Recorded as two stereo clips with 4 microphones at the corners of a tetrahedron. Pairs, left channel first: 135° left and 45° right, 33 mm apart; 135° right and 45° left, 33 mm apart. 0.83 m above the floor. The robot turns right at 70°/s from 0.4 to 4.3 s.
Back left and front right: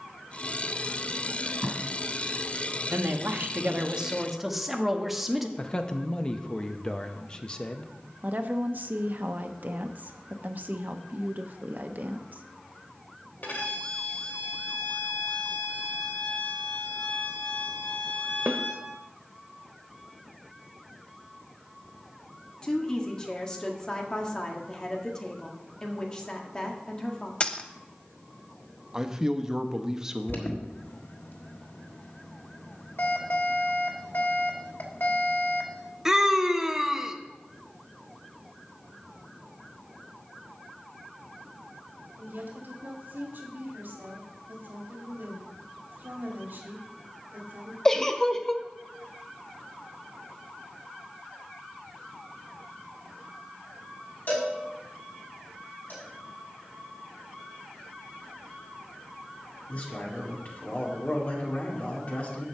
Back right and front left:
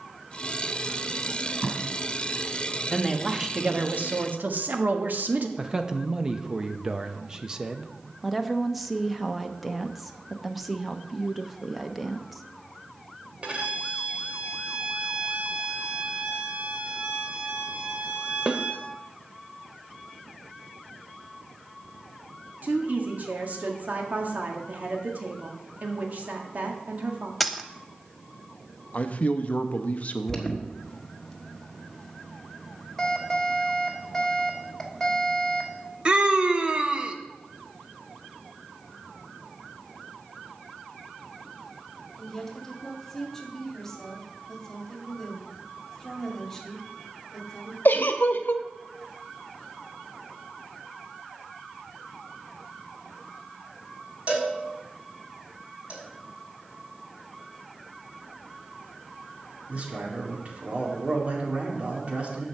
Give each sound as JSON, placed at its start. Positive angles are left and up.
{"t": 1.3, "sound": "tape being pulled", "azimuth_deg": -45, "distance_m": 2.5}
{"t": 2.9, "sound": "a man speaking", "azimuth_deg": -55, "distance_m": 1.1}
{"t": 5.6, "sound": "a man speaking", "azimuth_deg": 100, "distance_m": 0.8}
{"t": 8.2, "sound": "a woman speaking", "azimuth_deg": -40, "distance_m": 0.8}
{"t": 13.4, "sound": "a violin", "azimuth_deg": 100, "distance_m": 1.9}
{"t": 18.5, "sound": "a snare drum", "azimuth_deg": -25, "distance_m": 1.2}
{"t": 22.6, "sound": "a woman speaking", "azimuth_deg": 70, "distance_m": 1.7}
{"t": 27.4, "sound": "a dropped coin", "azimuth_deg": 140, "distance_m": 0.7}
{"t": 28.9, "sound": "a man speaking", "azimuth_deg": -110, "distance_m": 0.7}
{"t": 30.3, "sound": "an alarm", "azimuth_deg": 150, "distance_m": 1.4}
{"t": 36.0, "sound": "a scream", "azimuth_deg": 20, "distance_m": 0.9}
{"t": 42.2, "sound": "a woman speaking", "azimuth_deg": -55, "distance_m": 2.5}
{"t": 47.9, "sound": "a giggle", "azimuth_deg": -145, "distance_m": 0.6}
{"t": 54.3, "sound": "a cowbell", "azimuth_deg": 100, "distance_m": 5.0}
{"t": 59.7, "sound": "a man speaking", "azimuth_deg": 95, "distance_m": 2.0}